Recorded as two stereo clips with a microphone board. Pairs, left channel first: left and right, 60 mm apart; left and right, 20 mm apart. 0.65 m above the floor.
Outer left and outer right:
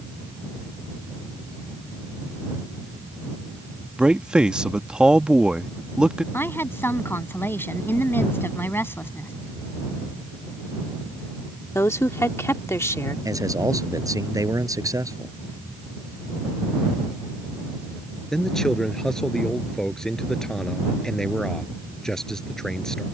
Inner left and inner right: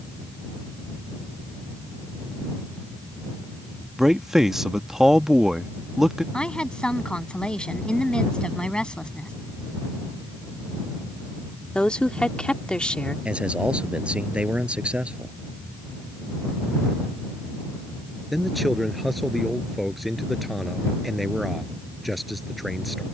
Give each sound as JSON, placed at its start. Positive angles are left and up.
{"t": 4.0, "sound": "a man speaking", "side_deg": -15}
{"t": 6.3, "sound": "a woman speaking", "side_deg": 40}
{"t": 11.8, "sound": "a woman speaking", "side_deg": 50}
{"t": 13.2, "sound": "a man speaking", "side_deg": -70}
{"t": 18.3, "sound": "a man speaking", "side_deg": 5}